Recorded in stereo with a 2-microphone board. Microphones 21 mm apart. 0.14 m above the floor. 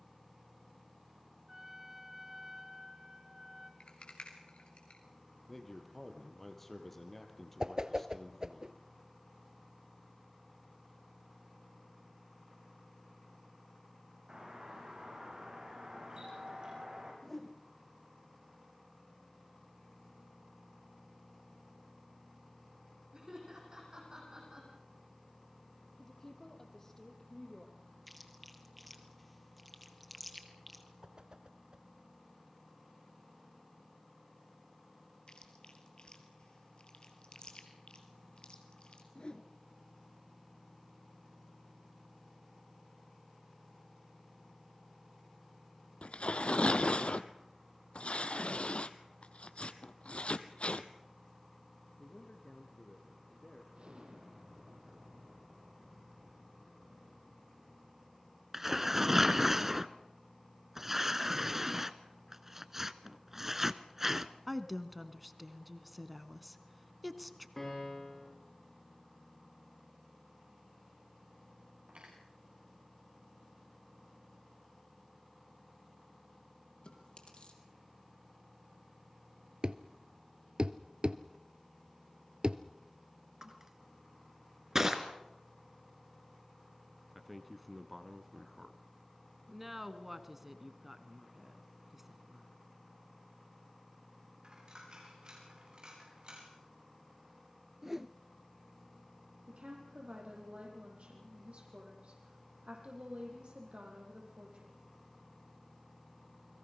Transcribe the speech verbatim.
Beg your pardon, might serve as a napkin to wipe the stain from you. The people of the state of New York. I don't understand you, said Alice. It's true. I thank you from the bottom of my heart. Now what is it you've got in your head? He said, look. The Count provided a light luncheon in his quarters after the ladies had gone over the portrait.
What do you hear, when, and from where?
1.5 s a trumpet: 20° right (ahead or behind), 2 m
3.8 s a rattle: 65° left (ahead or behind), 5 m
5.5 s a man speaking: 10° left (ahead or behind), 3.5 m
7.6 s a whoosh: 35° right (ahead or behind), 0.9 m
14.3 s a doorbell: 45° right (ahead or behind), 10 m
17.2 s a whoosh: 10° left (ahead or behind), 2.5 m
23.1 s laughter: 30° right (ahead or behind), 8 m
26.0 s a woman speaking: 25° left (ahead or behind), 4 m
28.1 s chewing: centre (ahead or behind), 2.5 m
31.0 s a whoosh: 45° right (ahead or behind), 0.7 m
35.3 s chewing: 50° left (ahead or behind), 3 m
39.1 s a whoosh: 45° left (ahead or behind), 1.5 m
46.0 s tearing paper: 75° left (ahead or behind), 1.0 m
52.0 s a man speaking: 50° left (ahead or behind), 2.5 m
53.7 s an explosion: 55° right (ahead or behind), 4.5 m
58.5 s tearing paper: 20° right (ahead or behind), 0.9 m
64.5 s a woman speaking: 5° right (ahead or behind), 1.2 m
67.6 s a piano: 15° left (ahead or behind), 6.5 m
71.9 s cutlery clinking: 80° right, 7 m
76.8 s chewing: 60° left (ahead or behind), 4.5 m
79.6 s a thud: 50° right (ahead or behind), 0.8 m
83.4 s crushing: 25° right (ahead or behind), 2.5 m
87.2 s a man speaking: centre (ahead or behind), 1.0 m
89.5 s a woman speaking: 15° right (ahead or behind), 1.5 m
94.4 s a dropped coin: 45° right (ahead or behind), 10 m
97.8 s a whoosh: 15° right (ahead or behind), 0.6 m
99.5 s a woman speaking: 75° right (ahead or behind), 5.5 m